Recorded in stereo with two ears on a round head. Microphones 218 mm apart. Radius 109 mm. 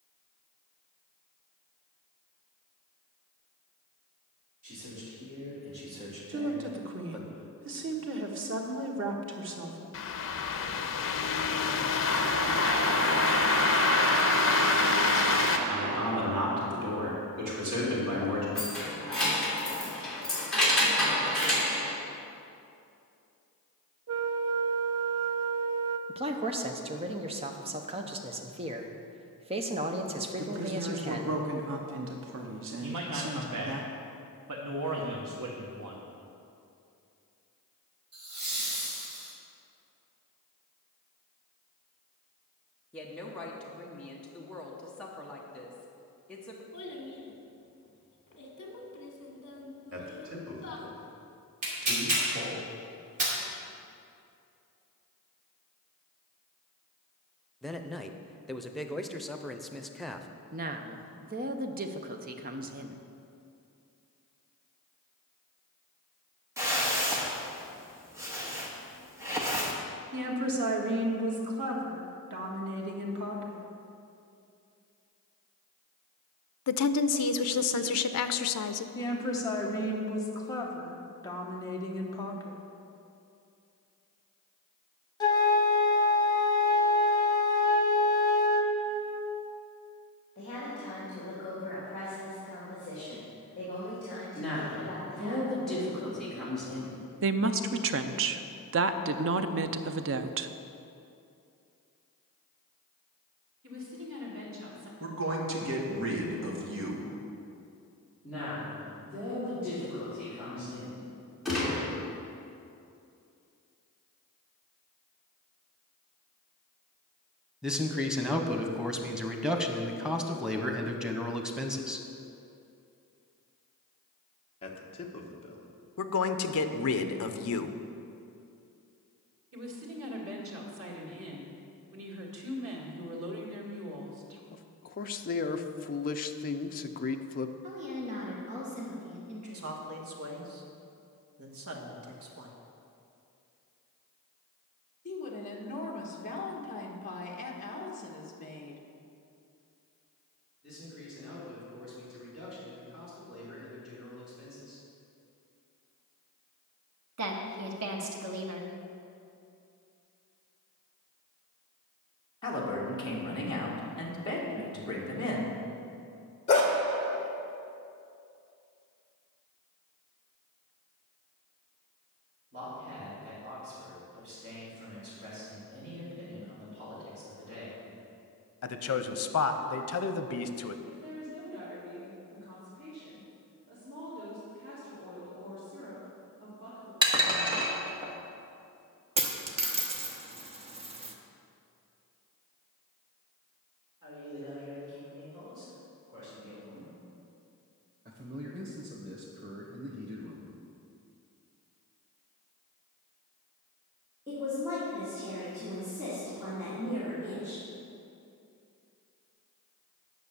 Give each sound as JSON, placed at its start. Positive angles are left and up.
{"t": 4.6, "sound": "a man speaking", "side_deg": -35, "distance_m": 4.0}
{"t": 6.3, "sound": "a woman speaking", "side_deg": -55, "distance_m": 1.3}
{"t": 9.9, "sound": "a bird", "side_deg": 55, "distance_m": 0.7}
{"t": 15.7, "sound": "a man speaking", "side_deg": -70, "distance_m": 3.5}
{"t": 18.6, "sound": "keys jangling", "side_deg": 0, "distance_m": 3.0}
{"t": 24.1, "sound": "a flute", "side_deg": -65, "distance_m": 0.6}
{"t": 26.1, "sound": "a man speaking", "side_deg": -25, "distance_m": 0.7}
{"t": 30.4, "sound": "a man speaking", "side_deg": -55, "distance_m": 0.8}
{"t": 32.8, "sound": "a man speaking", "side_deg": -80, "distance_m": 1.1}
{"t": 38.1, "sound": "laughter", "side_deg": -45, "distance_m": 3.5}
{"t": 42.9, "sound": "a woman speaking", "side_deg": 5, "distance_m": 1.0}
{"t": 46.7, "sound": "a child speaking", "side_deg": 50, "distance_m": 2.5}
{"t": 49.9, "sound": "a man speaking", "side_deg": -60, "distance_m": 2.0}
{"t": 51.6, "sound": "tearing paper", "side_deg": -35, "distance_m": 2.5}
{"t": 57.6, "sound": "a man speaking", "side_deg": 0, "distance_m": 0.6}
{"t": 60.5, "sound": "a woman speaking", "side_deg": -35, "distance_m": 0.7}
{"t": 66.6, "sound": "a whoosh", "side_deg": -10, "distance_m": 1.2}
{"t": 70.1, "sound": "a woman speaking", "side_deg": -80, "distance_m": 1.6}
{"t": 76.7, "sound": "a woman speaking", "side_deg": 65, "distance_m": 0.5}
{"t": 79.0, "sound": "a woman speaking", "side_deg": 15, "distance_m": 1.1}
{"t": 85.2, "sound": "a flute", "side_deg": 15, "distance_m": 0.7}
{"t": 90.3, "sound": "a woman speaking", "side_deg": 30, "distance_m": 2.5}
{"t": 94.3, "sound": "a woman speaking", "side_deg": 0, "distance_m": 2.5}
{"t": 97.2, "sound": "a woman speaking", "side_deg": -55, "distance_m": 0.5}
{"t": 103.6, "sound": "a woman speaking", "side_deg": -55, "distance_m": 3.0}
{"t": 105.0, "sound": "a man speaking", "side_deg": -55, "distance_m": 1.7}
{"t": 108.2, "sound": "a woman speaking", "side_deg": -5, "distance_m": 4.0}
{"t": 111.5, "sound": "a gunshot", "side_deg": 0, "distance_m": 2.5}
{"t": 117.6, "sound": "a man speaking", "side_deg": -5, "distance_m": 0.8}
{"t": 124.6, "sound": "a man speaking", "side_deg": 25, "distance_m": 1.1}
{"t": 126.0, "sound": "a man speaking", "side_deg": 60, "distance_m": 0.7}
{"t": 129.5, "sound": "a woman speaking", "side_deg": -60, "distance_m": 2.0}
{"t": 134.5, "sound": "a man speaking", "side_deg": 35, "distance_m": 0.5}
{"t": 137.6, "sound": "a woman speaking", "side_deg": -30, "distance_m": 1.5}
{"t": 139.5, "sound": "a man speaking", "side_deg": -60, "distance_m": 1.5}
{"t": 145.1, "sound": "a woman speaking", "side_deg": 30, "distance_m": 1.4}
{"t": 150.6, "sound": "a man speaking", "side_deg": -5, "distance_m": 4.0}
{"t": 157.2, "sound": "a woman speaking", "side_deg": -70, "distance_m": 1.3}
{"t": 162.4, "sound": "a man speaking", "side_deg": 20, "distance_m": 2.0}
{"t": 166.5, "sound": "a dog barking", "side_deg": 30, "distance_m": 1.7}
{"t": 172.5, "sound": "a man speaking", "side_deg": -30, "distance_m": 4.0}
{"t": 178.6, "sound": "a man speaking", "side_deg": 65, "distance_m": 0.7}
{"t": 180.8, "sound": "a woman speaking", "side_deg": -50, "distance_m": 3.0}
{"t": 187.0, "sound": "dishes clattering", "side_deg": -20, "distance_m": 1.2}
{"t": 189.2, "sound": "a dropped coin", "side_deg": -25, "distance_m": 0.8}
{"t": 194.0, "sound": "a man speaking", "side_deg": -20, "distance_m": 4.0}
{"t": 198.1, "sound": "a man speaking", "side_deg": -35, "distance_m": 1.3}
{"t": 204.3, "sound": "a woman speaking", "side_deg": -15, "distance_m": 2.5}